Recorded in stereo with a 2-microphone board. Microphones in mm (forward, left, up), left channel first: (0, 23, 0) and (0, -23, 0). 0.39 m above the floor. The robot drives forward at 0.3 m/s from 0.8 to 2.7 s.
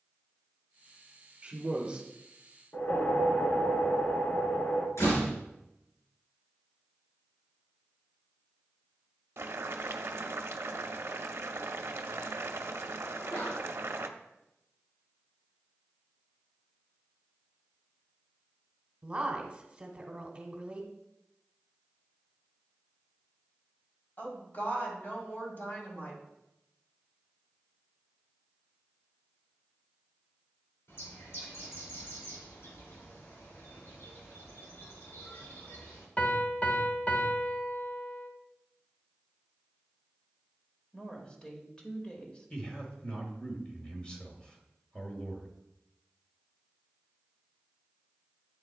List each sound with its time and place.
1.4 s a man speaking: 35° right (ahead or behind), 1.4 m
2.7 s a whoosh: 50° left (ahead or behind), 1.0 m
5.0 s a door slam: 80° left, 3.5 m
9.4 s boiling: 65° right (ahead or behind), 0.5 m
13.1 s a sneeze: 60° left (ahead or behind), 2.5 m
19.0 s a woman speaking: 30° right (ahead or behind), 1.0 m
24.2 s a woman speaking: 40° left (ahead or behind), 2 m
30.9 s a bird: 60° left (ahead or behind), 2 m
36.2 s a piano: 35° left (ahead or behind), 1.0 m
40.9 s a woman speaking: 20° left (ahead or behind), 1.2 m
42.5 s a man speaking: 20° left (ahead or behind), 1.2 m